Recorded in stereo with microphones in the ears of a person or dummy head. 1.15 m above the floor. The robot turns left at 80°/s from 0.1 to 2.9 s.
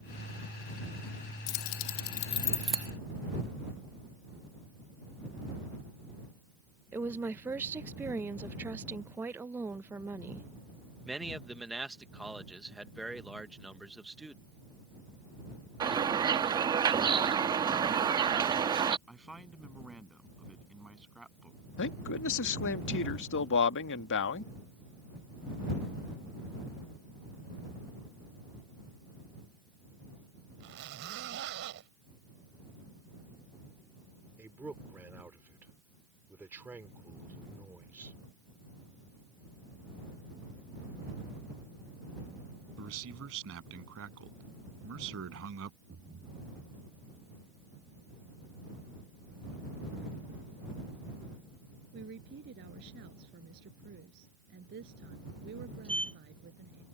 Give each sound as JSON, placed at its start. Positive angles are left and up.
{"t": 1.5, "sound": "keys jangling", "side_deg": 80}
{"t": 6.9, "sound": "a woman speaking", "side_deg": -10}
{"t": 11.1, "sound": "a man speaking", "side_deg": 0}
{"t": 15.8, "sound": "a bird", "side_deg": -25}
{"t": 19.1, "sound": "a woman speaking", "side_deg": 0}
{"t": 21.8, "sound": "a man speaking", "side_deg": 60}
{"t": 30.6, "sound": "a zipper", "side_deg": -60}
{"t": 34.4, "sound": "a man speaking", "side_deg": -10}
{"t": 42.8, "sound": "a man speaking", "side_deg": -75}
{"t": 45.9, "sound": "a thud", "side_deg": -55}
{"t": 51.9, "sound": "a woman speaking", "side_deg": -55}
{"t": 55.8, "sound": "a sliding door", "side_deg": 5}